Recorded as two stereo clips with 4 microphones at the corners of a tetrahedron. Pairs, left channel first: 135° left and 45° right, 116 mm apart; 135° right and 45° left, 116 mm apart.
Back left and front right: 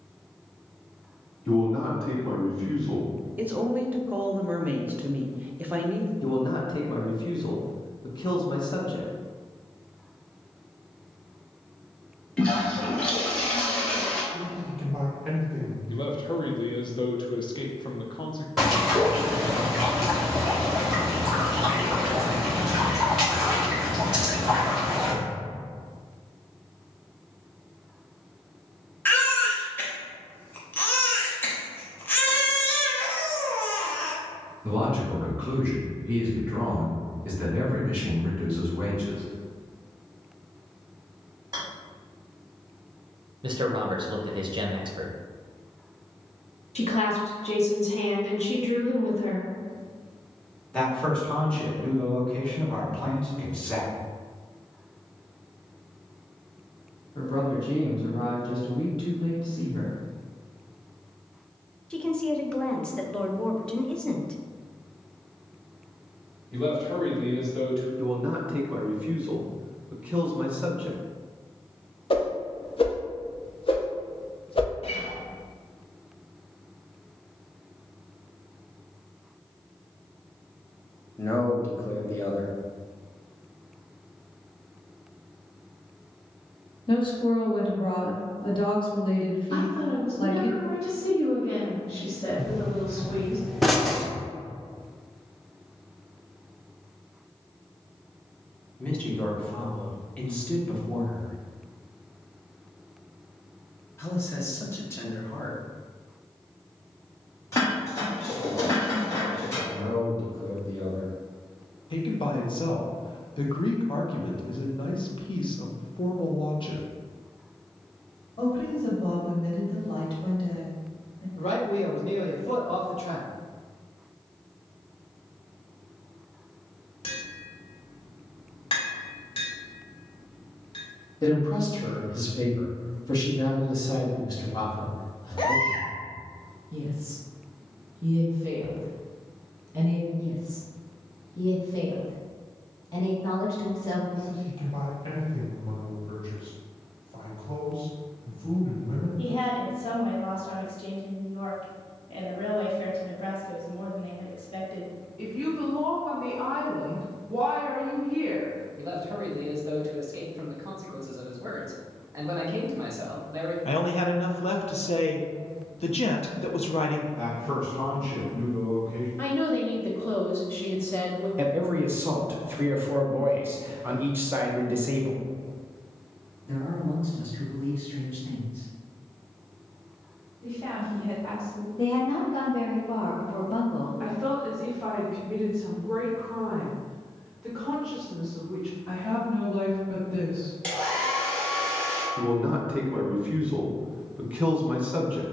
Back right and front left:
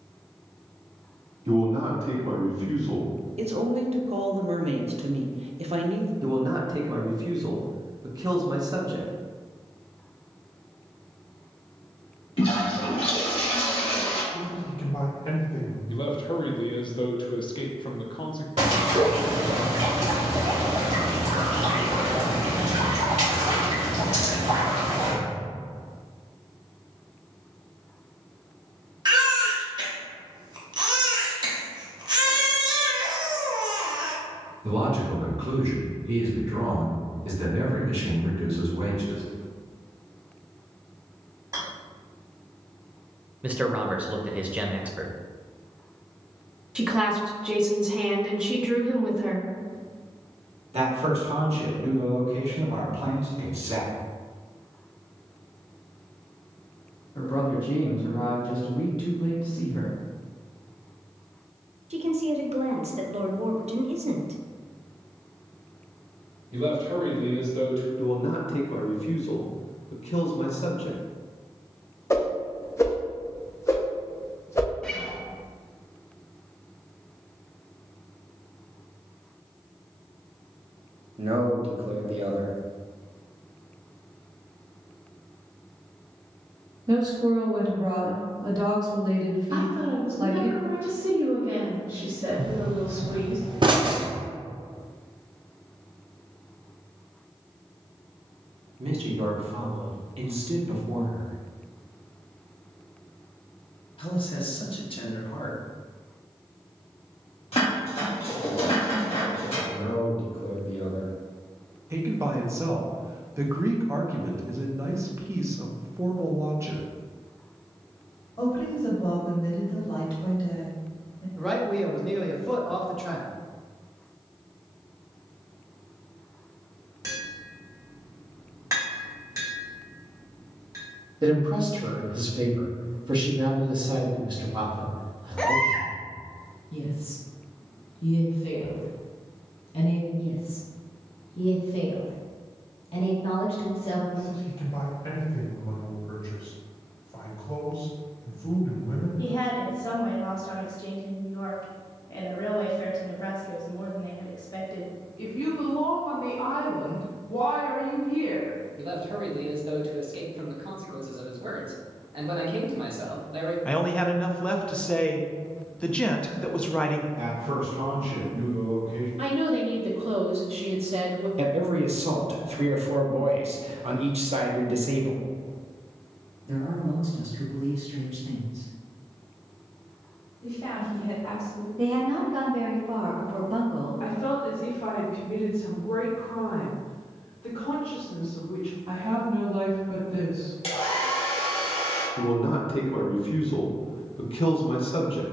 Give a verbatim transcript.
You will not take my refusal. It's only to call the mermaids to me. If I need You will not take my refusal, but kills my subject. I don't think you can buy anything. He left hurriedly as though to escape from the consequences. The logical conclusion, easily drawn, is that every machine reduces wages. Mister Roberts looked at his gem expert. She clasped Jason's hand and she drew him with her. That first Han ship knew the location of our plants exactly. Her brother James arrived just a week too late to see her. She can see at a glance that Lord Warburton isn't. He left hurriedly as though to You will not take my refusal, but kills my subject. No, declared the other. No squirrel went abroad. A dog's belated feet. I thought I was like never it... going to see you again, she said with a little squeeze. Mister York followed and stood before her. Alice has such a tender heart. No, declared the other. Taken by itself, the Greek argument is a nice piece of formal logic. Opening the bulb emitted the light by day. The right wheel was nearly a foot off the track. It impressed her in his favor, for she nodded aside to Mister Popham. I like him. Yes. He had failed. And he... Yes. He had failed. And he acknowledged himself... I think he can buy anything the money will purchase. Fine clothes, and food, and women. He had in some way lost on exchange in New York, and the railway fare to Nebraska is more than they had expected. If you belong on the island, why are you here? He left hurriedly as though to escape from the consequences of his words, and when I came to myself, there was... I only had enough left to say, the gent that was riding... That first Han ship knew the location. I know they need the clothes, she had said. With At every assault, three or four boys on each side are disabled. There are amongst us who believe strange things. We found he had absolute... They had not gone very far before Bungle... I felt as if I had committed some great crime, the consciousness of which I have no life but this. You will not take my refusal, but kills my subject.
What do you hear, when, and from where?
1.4 s a man speaking: 55° left, 2.0 m
3.4 s a woman speaking: 30° left, 0.6 m
6.2 s a man speaking: 95° left, 0.8 m
12.4 s a toilet flushing: 145° right, 1.0 m
14.3 s a man speaking: 130° right, 0.7 m
15.9 s a man speaking: straight behind, 0.6 m
18.6 s a bird: 45° left, 2.0 m
24.1 s scissors: 125° right, 1.6 m
29.1 s a baby crying: 70° left, 0.8 m
34.6 s a man speaking: 30° left, 1.9 m
41.5 s a rattle: straight ahead, 0.9 m
43.4 s a man speaking: 30° right, 0.5 m
46.8 s a woman speaking: 125° left, 0.9 m
50.7 s a man speaking: 55° left, 1.5 m
57.1 s a man speaking: straight behind, 1.3 m
61.9 s a woman speaking: 55° left, 0.6 m
66.5 s a man speaking: 45° left, 1.9 m
68.0 s a man speaking: 120° right, 0.8 m
72.1 s a whoosh: 160° left, 0.5 m
74.8 s a guitar: 145° left, 0.6 m
81.2 s a man speaking: 70° left, 0.8 m
86.9 s a woman speaking: 95° left, 1.0 m
89.5 s a woman speaking: 85° left, 1.3 m
92.4 s a pop: 45° left, 0.5 m
98.8 s a woman speaking: 60° left, 1.0 m
104.0 s a man speaking: 160° right, 0.9 m
107.5 s dishes clattering: 160° right, 1.4 m
109.7 s a man speaking: 165° right, 1.2 m
111.9 s a man speaking: 105° left, 0.7 m
118.4 s a woman speaking: 175° left, 1.6 m
121.4 s a man speaking: 140° left, 0.9 m
127.0 s tapping: 100° left, 1.2 m
131.2 s a man speaking: 85° left, 1.1 m
135.4 s a baby crying: 150° left, 0.6 m
136.7 s a woman speaking: 110° right, 1.2 m
140.2 s a woman speaking: 165° right, 1.1 m
144.1 s a man speaking: 175° left, 1.6 m
149.2 s a woman speaking: 170° left, 1.2 m
155.2 s a woman speaking: 140° right, 1.4 m
158.8 s a man speaking: 15° left, 1.0 m
163.7 s a man speaking: 145° left, 0.5 m
167.2 s a man speaking: 60° left, 1.2 m
169.2 s a woman speaking: 65° left, 0.9 m
171.4 s a man speaking: 25° left, 0.7 m
176.5 s a man speaking: 65° left, 1.6 m
180.4 s a woman speaking: 175° right, 1.7 m
181.8 s a woman speaking: 90° left, 0.6 m
184.0 s a woman speaking: 130° right, 0.9 m
188.9 s a woman speaking: 65° left, 1.4 m
190.6 s a hair dryer: 145° right, 1.4 m
192.2 s a man speaking: 120° right, 0.7 m